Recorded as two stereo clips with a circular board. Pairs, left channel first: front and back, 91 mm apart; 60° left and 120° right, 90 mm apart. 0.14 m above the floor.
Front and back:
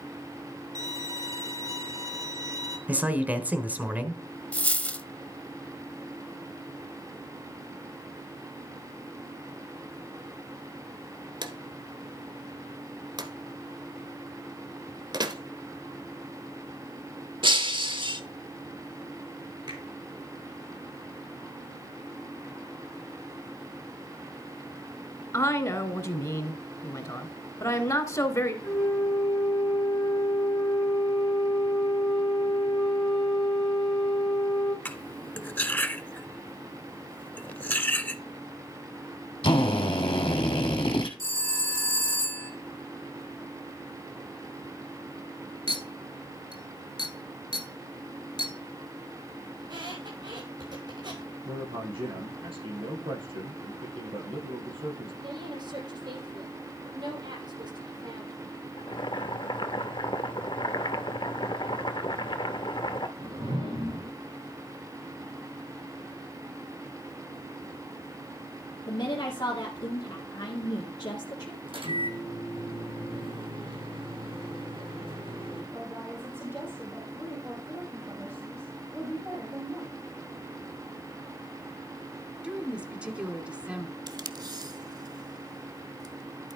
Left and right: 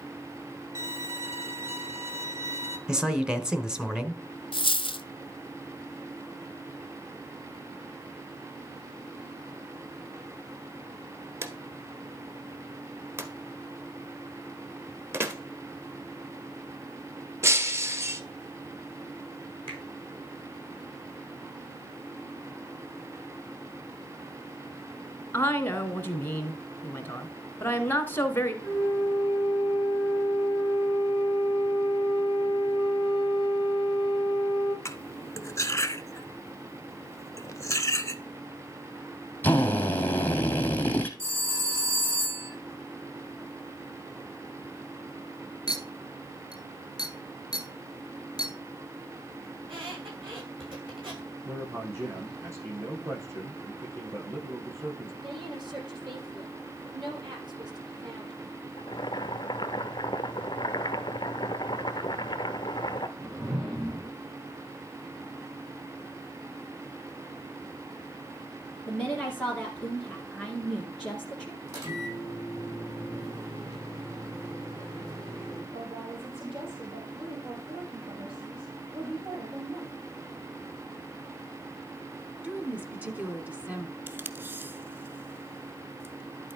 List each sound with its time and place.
0.8 s a violin: 165° right, 1.1 m
2.9 s a man speaking: 175° left, 1.2 m
4.5 s a dropped coin: 75° left, 0.5 m
11.4 s a drawer: 175° right, 1.3 m
17.4 s breaking glass: straight behind, 0.9 m
19.7 s a finger snap: 145° right, 7 m
25.3 s a woman speaking: 15° left, 1.4 m
28.6 s a flute: 90° right, 3.5 m
34.9 s cutlery clinking: 55° left, 0.7 m
39.4 s a drill: 10° right, 2 m
41.2 s a phone ringing: 60° right, 3.5 m
45.7 s a clink: 25° left, 1.9 m
49.6 s a squeak: 145° right, 7 m
51.5 s a man speaking: 175° right, 8 m
55.2 s a woman speaking: 150° right, 6 m
58.8 s boiling: 25° left, 0.6 m
63.2 s a whoosh: 165° right, 8.5 m
68.9 s a woman speaking: 30° right, 2 m
71.7 s a microwave: 170° right, 6 m
75.7 s a woman speaking: 115° right, 4 m
82.4 s a woman speaking: 140° right, 1.1 m
84.1 s tape being pulled: straight behind, 0.7 m